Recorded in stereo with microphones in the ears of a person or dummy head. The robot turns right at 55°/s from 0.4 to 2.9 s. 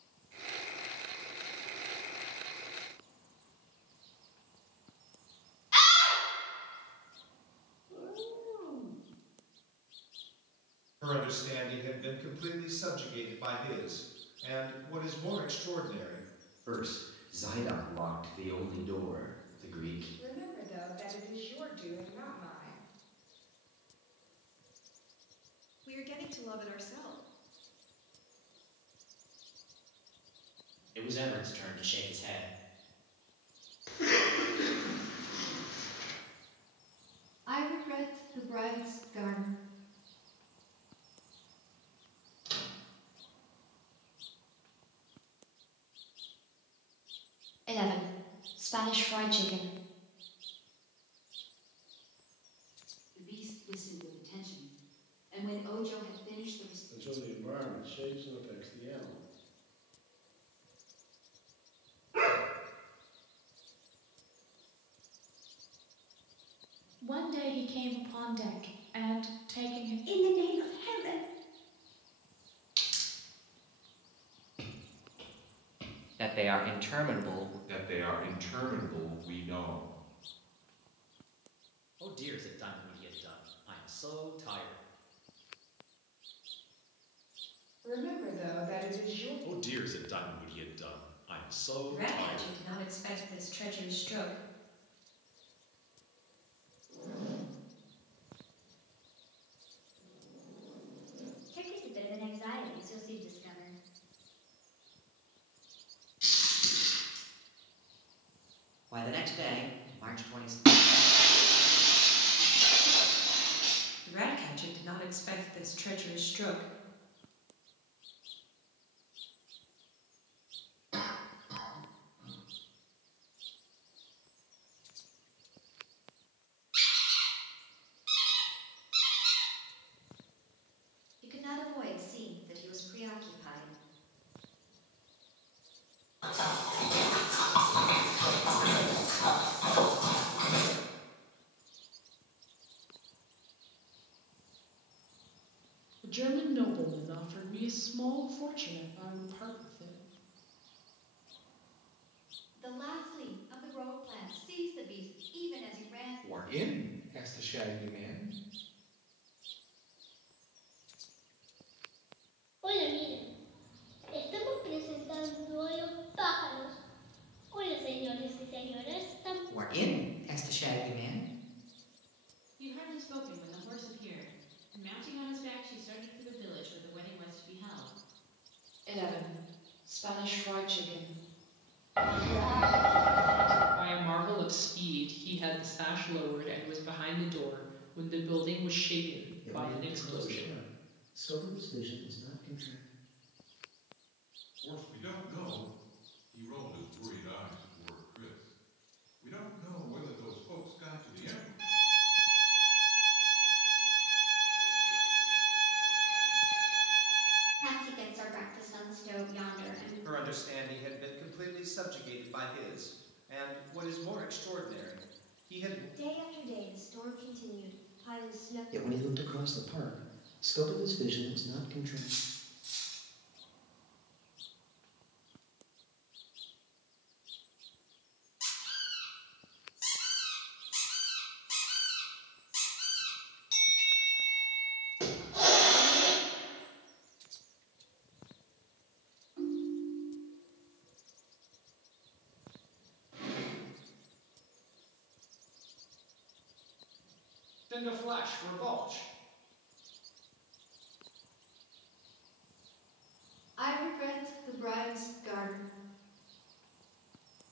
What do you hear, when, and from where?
5.7 s a scream: 60° left (ahead or behind), 1.2 m
7.9 s a cat meowing: 30° left (ahead or behind), 0.8 m
11.0 s a man speaking: 40° right (ahead or behind), 1.6 m
16.7 s a man speaking: 30° right (ahead or behind), 0.9 m
20.2 s a woman speaking: 10° left (ahead or behind), 1.3 m
25.9 s a woman speaking: 35° left (ahead or behind), 0.5 m
30.9 s a man speaking: 40° right (ahead or behind), 1.1 m
33.9 s a cough: 55° left (ahead or behind), 0.6 m
37.5 s a woman speaking: 35° right (ahead or behind), 1.3 m
42.5 s a microwave: 30° right (ahead or behind), 0.7 m
47.7 s a woman speaking: 5° left (ahead or behind), 0.8 m
53.1 s a woman speaking: 35° left (ahead or behind), 1.3 m
56.9 s a man speaking: 30° right (ahead or behind), 1.3 m
62.1 s a dog barking: 45° right (ahead or behind), 1.0 m
67.0 s a woman speaking: 45° right (ahead or behind), 0.6 m
70.1 s a woman speaking: 50° left (ahead or behind), 1.0 m
72.8 s a pop: 45° right (ahead or behind), 1.8 m
74.6 s footsteps: 5° left (ahead or behind), 1.2 m; by 76.0 s 20° left (ahead or behind), 1.6 m
76.2 s a man speaking: 5° right (ahead or behind), 0.5 m
77.7 s a man speaking: 45° right (ahead or behind), 0.8 m
82.0 s a man speaking: 35° right (ahead or behind), 0.6 m
87.8 s a woman speaking: 15° right (ahead or behind), 1.2 m
89.4 s a man speaking: 40° left (ahead or behind), 0.6 m
91.9 s a woman speaking: 55° left (ahead or behind), 1.2 m
96.9 s a zipper: 45° right (ahead or behind), 1.5 m
101.5 s a woman speaking: 70° left (ahead or behind), 1.2 m
106.2 s a crack: 50° left (ahead or behind), 1.6 m
108.9 s a man speaking: 20° right (ahead or behind), 0.9 m
110.7 s breaking glass: 25° right (ahead or behind), 0.7 m
114.1 s a woman speaking: 60° left (ahead or behind), 0.7 m
120.9 s a cough: 30° right (ahead or behind), 1.5 m
126.7 s a squeak: 50° right (ahead or behind), 0.7 m
131.2 s a woman speaking: 55° right (ahead or behind), 1.0 m
136.2 s a splash: 45° left (ahead or behind), 1.8 m
146.0 s a woman speaking: 25° right (ahead or behind), 0.8 m
152.6 s a woman speaking: 5° right (ahead or behind), 1.1 m
156.2 s a man speaking: 40° right (ahead or behind), 0.9 m
162.6 s a child speaking: centre (ahead or behind), 0.9 m
169.5 s a man speaking: 75° left (ahead or behind), 0.8 m
172.6 s a woman speaking: 65° right (ahead or behind), 0.9 m
178.9 s a woman speaking: 40° right (ahead or behind), 1.4 m
182.0 s tapping: 5° right (ahead or behind), 0.7 m
183.8 s a woman speaking: 40° right (ahead or behind), 0.7 m
189.4 s a man speaking: 50° left (ahead or behind), 1.7 m
194.6 s a man speaking: 80° left, 1.9 m
201.6 s a violin: 60° right (ahead or behind), 1.4 m
207.6 s a woman speaking: 45° right (ahead or behind), 1.1 m
210.1 s a man speaking: 65° right (ahead or behind), 0.8 m
216.0 s a woman speaking: 85° left, 2.0 m
218.7 s a man speaking: 40° right (ahead or behind), 0.9 m
222.0 s cutlery clinking: 25° right (ahead or behind), 0.7 m
228.4 s a squeak: 75° left (ahead or behind), 1.4 m
233.5 s a bell: 60° left (ahead or behind), 1.2 m
235.0 s a hiss: 20° right (ahead or behind), 0.9 m
239.4 s a ringtone: 50° right (ahead or behind), 1.5 m
243.1 s a drawer: 70° right (ahead or behind), 1.0 m
247.7 s a man speaking: 25° right (ahead or behind), 0.8 m
253.6 s a woman speaking: 75° left (ahead or behind), 1.8 m